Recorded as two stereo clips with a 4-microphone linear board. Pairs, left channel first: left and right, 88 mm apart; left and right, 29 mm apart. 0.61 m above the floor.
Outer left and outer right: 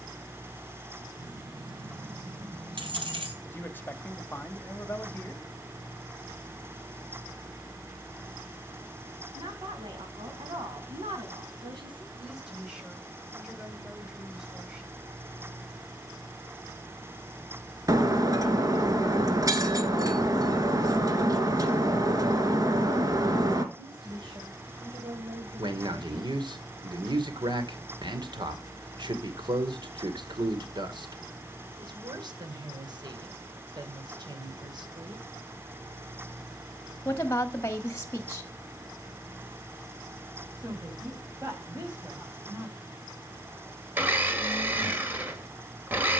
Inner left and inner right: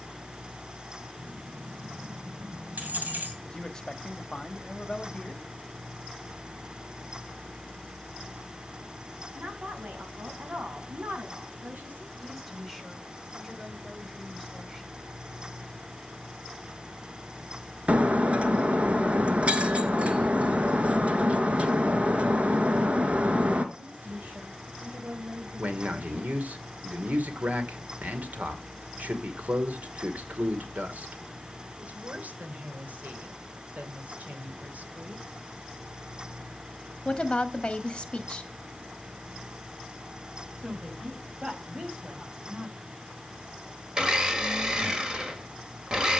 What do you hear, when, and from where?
1.2 s keys jangling: 55° right (ahead or behind), 4 m; by 3.3 s 75° right (ahead or behind), 3 m
3.4 s a man speaking: 25° left (ahead or behind), 1.3 m
9.3 s a woman speaking: 60° right (ahead or behind), 4 m
12.2 s a woman speaking: 10° right (ahead or behind), 4 m
17.9 s breaking glass: 40° right (ahead or behind), 1.7 m
23.8 s a woman speaking: 60° right (ahead or behind), 2.5 m
25.6 s a man speaking: 60° right (ahead or behind), 2.5 m
31.8 s a woman speaking: 55° right (ahead or behind), 2.5 m
37.0 s a woman speaking: 30° left (ahead or behind), 1.3 m
40.6 s a woman speaking: 35° right (ahead or behind), 4.5 m
44.0 s a blender: 20° right (ahead or behind), 1.7 m